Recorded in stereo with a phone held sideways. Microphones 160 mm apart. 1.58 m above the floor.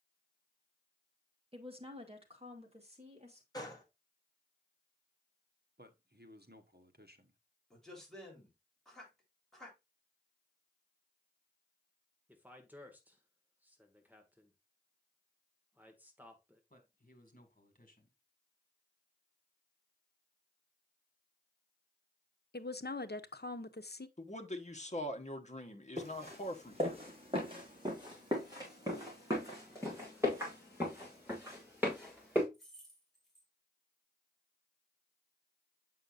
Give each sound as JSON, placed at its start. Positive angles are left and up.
{"t": 1.5, "sound": "a woman speaking", "side_deg": -35, "distance_m": 1.5}
{"t": 3.5, "sound": "a gunshot", "side_deg": 20, "distance_m": 1.8}
{"t": 5.8, "sound": "a man speaking", "side_deg": -70, "distance_m": 1.1}
{"t": 7.7, "sound": "a man speaking", "side_deg": 0, "distance_m": 4.0}
{"t": 12.3, "sound": "a man speaking", "side_deg": -10, "distance_m": 1.7}
{"t": 16.7, "sound": "a man speaking", "side_deg": 50, "distance_m": 2.5}
{"t": 22.5, "sound": "a woman speaking", "side_deg": 75, "distance_m": 0.7}
{"t": 24.2, "sound": "a man speaking", "side_deg": 40, "distance_m": 1.2}
{"t": 26.0, "sound": "footsteps", "side_deg": -40, "distance_m": 3.0}
{"t": 32.5, "sound": "keys jangling", "side_deg": 0, "distance_m": 3.5}